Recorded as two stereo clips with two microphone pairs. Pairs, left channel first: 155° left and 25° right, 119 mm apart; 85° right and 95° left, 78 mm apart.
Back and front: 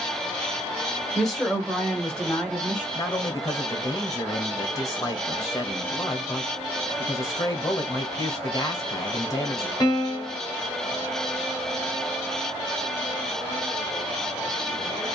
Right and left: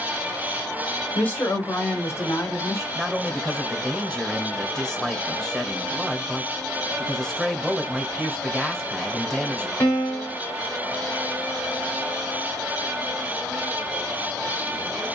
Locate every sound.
1.1 s a woman speaking: 115° right, 1.2 m; by 2.9 s 125° right, 2 m
3.0 s a man speaking: 170° right, 1.4 m
9.8 s a piano: 145° right, 2.5 m